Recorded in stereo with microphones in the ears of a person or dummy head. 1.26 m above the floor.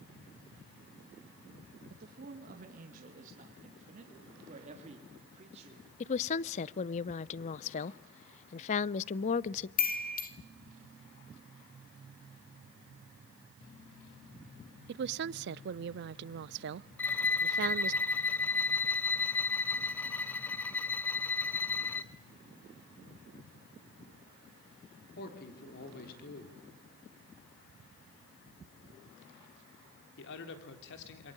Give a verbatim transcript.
The form of an angel is not infinite, where every creature... It was sunset when we arrived in Rossville and found Mister Morganson... It was sunset when we arrived in Rossville and found Mister Poor people always do. He uttered a protesting exclamation.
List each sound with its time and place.
1.9 s a man speaking: 50° right (ahead or behind), 1.9 m; by 5.9 s 35° right (ahead or behind), 4 m
6.0 s a woman speaking: 40° left (ahead or behind), 0.6 m
9.8 s a chime: 40° left (ahead or behind), 1.5 m
14.9 s a woman speaking: 55° right (ahead or behind), 0.5 m
17.0 s a violin: 15° left (ahead or behind), 0.7 m
25.2 s a man speaking: 50° left (ahead or behind), 4 m
30.2 s a man speaking: 65° left (ahead or behind), 3.5 m